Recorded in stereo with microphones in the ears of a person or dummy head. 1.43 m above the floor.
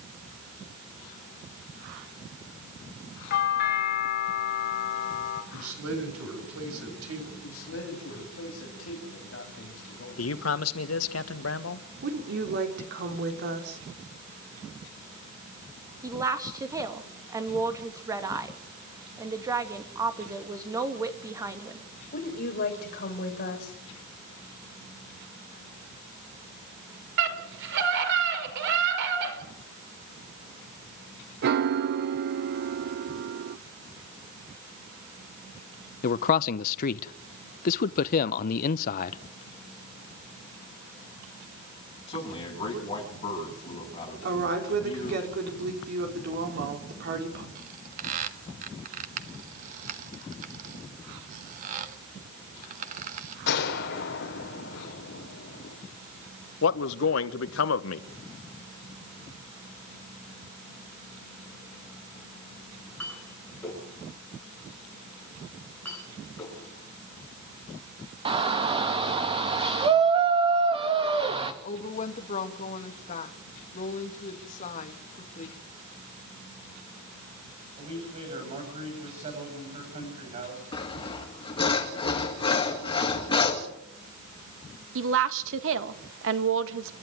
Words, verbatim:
Slated to replace a team. Slated to replace a team. That means to go. Do you promise me this, Captain Bramble? Wouldn't you like to come with us? He lashed his tail and rolled his red eyes, and the dragon opposite was no whit behind him. Wouldn't you like to come with us? They were crossing the street. This would put him on the inside. Suddenly, a great white bird flew up out of the Arrived where they could get a good oblique view of the Duomo, the party pump. What was going to become of me? Over went the Bronco on its back, rolling to its side quickly. A week later, Marguerite was settled in her country house. He lashed his tail and rolled his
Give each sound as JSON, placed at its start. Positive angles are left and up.
{"t": 3.3, "sound": "a doorbell", "side_deg": 55, "distance_m": 1.8}
{"t": 5.5, "sound": "a man speaking", "side_deg": -85, "distance_m": 8.0}
{"t": 7.4, "sound": "a man speaking", "side_deg": 85, "distance_m": 3.5}
{"t": 10.2, "sound": "a man speaking", "side_deg": 80, "distance_m": 1.4}
{"t": 12.0, "sound": "a woman speaking", "side_deg": -60, "distance_m": 3.5}
{"t": 16.0, "sound": "a woman speaking", "side_deg": -20, "distance_m": 2.5}
{"t": 22.1, "sound": "a woman speaking", "side_deg": 50, "distance_m": 5.0}
{"t": 27.2, "sound": "a scream", "side_deg": -65, "distance_m": 5.0}
{"t": 31.4, "sound": "a piano", "side_deg": -55, "distance_m": 0.6}
{"t": 36.0, "sound": "a man speaking", "side_deg": 50, "distance_m": 0.6}
{"t": 42.1, "sound": "a man speaking", "side_deg": 25, "distance_m": 8.5}
{"t": 44.2, "sound": "a woman speaking", "side_deg": -60, "distance_m": 5.0}
{"t": 47.5, "sound": "a squeak", "side_deg": -45, "distance_m": 1.2}
{"t": 53.5, "sound": "a gunshot", "side_deg": 65, "distance_m": 2.5}
{"t": 56.6, "sound": "a man speaking", "side_deg": 70, "distance_m": 1.0}
{"t": 62.7, "sound": "a clink", "side_deg": 10, "distance_m": 9.5}
{"t": 68.2, "sound": "a shout", "side_deg": -30, "distance_m": 2.5}
{"t": 71.6, "sound": "a woman speaking", "side_deg": 35, "distance_m": 2.5}
{"t": 77.8, "sound": "a man speaking", "side_deg": -40, "distance_m": 9.0}
{"t": 80.7, "sound": "sawing", "side_deg": 25, "distance_m": 2.0}
{"t": 85.0, "sound": "a woman speaking", "side_deg": -75, "distance_m": 1.6}